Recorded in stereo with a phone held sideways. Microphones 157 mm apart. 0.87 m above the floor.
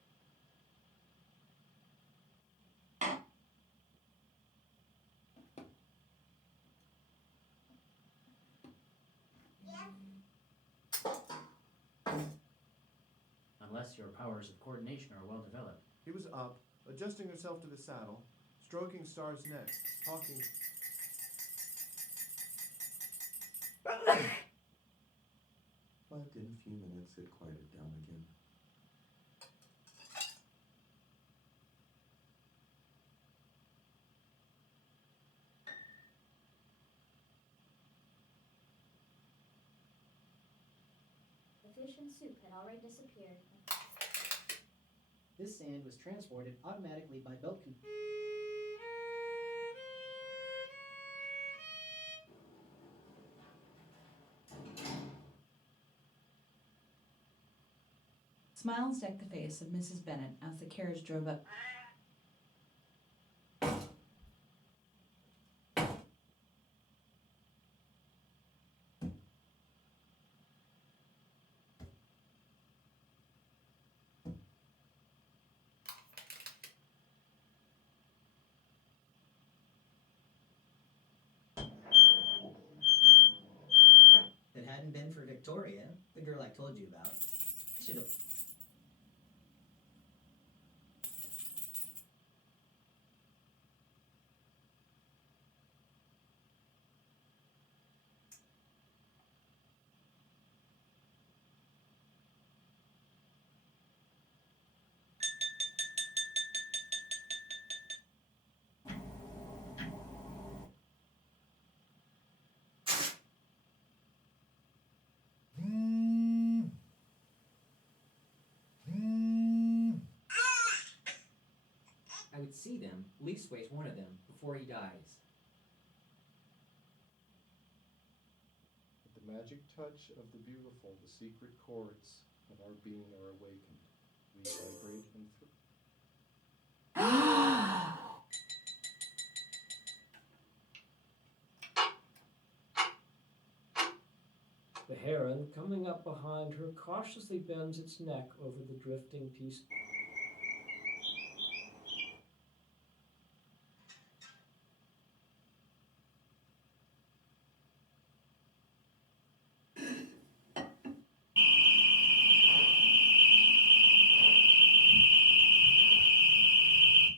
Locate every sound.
3.0 s a door slam: 50° right (ahead or behind), 0.5 m
5.4 s a drawer: 45° left (ahead or behind), 0.6 m
9.6 s a child speaking: 85° left, 0.8 m
10.9 s a thud: 30° left (ahead or behind), 0.7 m
13.6 s a man speaking: 35° left (ahead or behind), 0.7 m
16.1 s a man speaking: 15° right (ahead or behind), 0.6 m
19.4 s cutlery clinking: 50° right (ahead or behind), 0.7 m
23.9 s a sneeze: 15° left (ahead or behind), 0.5 m
26.1 s a man speaking: 20° right (ahead or behind), 0.8 m
29.4 s dishes clattering: 15° left (ahead or behind), 0.8 m
35.7 s a piano: 40° left (ahead or behind), 0.8 m
41.6 s a woman speaking: 30° left (ahead or behind), 1.0 m
43.7 s crushing: 15° right (ahead or behind), 1.0 m
45.4 s a man speaking: 30° right (ahead or behind), 0.7 m
47.8 s a violin: 10° left (ahead or behind), 1.0 m
52.3 s a sliding door: 40° left (ahead or behind), 1.0 m
58.6 s a woman speaking: centre (ahead or behind), 0.7 m
61.5 s a cat meowing: 10° right (ahead or behind), 0.9 m
63.6 s a door slam: centre (ahead or behind), 0.9 m
69.0 s a thud: 25° left (ahead or behind), 0.8 m
75.8 s crushing: 80° right, 0.7 m
81.6 s a fire alarm: 20° right (ahead or behind), 1.3 m
84.5 s a man speaking: 20° left (ahead or behind), 1.4 m
87.0 s keys jangling: 5° right (ahead or behind), 0.6 m
98.3 s a clink: 25° left (ahead or behind), 1.3 m
105.2 s tapping: 45° right (ahead or behind), 0.6 m
108.8 s ticking: 20° left (ahead or behind), 1.5 m
112.9 s tearing paper: 35° right (ahead or behind), 0.7 m
115.5 s a phone buzzing: 5° left (ahead or behind), 0.7 m
120.3 s a baby crying: 10° left (ahead or behind), 1.0 m
122.3 s a man speaking: 60° left (ahead or behind), 0.7 m
129.0 s a man speaking: 30° left (ahead or behind), 0.7 m
134.4 s a chime: 50° right (ahead or behind), 1.0 m
136.9 s a gasp: 15° right (ahead or behind), 0.6 m
138.3 s tapping: 45° left (ahead or behind), 1.1 m
140.1 s chopping: 50° right (ahead or behind), 0.6 m
141.8 s ticking: centre (ahead or behind), 0.9 m
144.9 s a man speaking: 40° right (ahead or behind), 0.8 m
149.7 s a bird: 45° right (ahead or behind), 1.4 m
153.8 s a squeak: 25° right (ahead or behind), 1.3 m
159.8 s chopping: 60° right (ahead or behind), 0.6 m
161.4 s an alarm: 15° right (ahead or behind), 1.7 m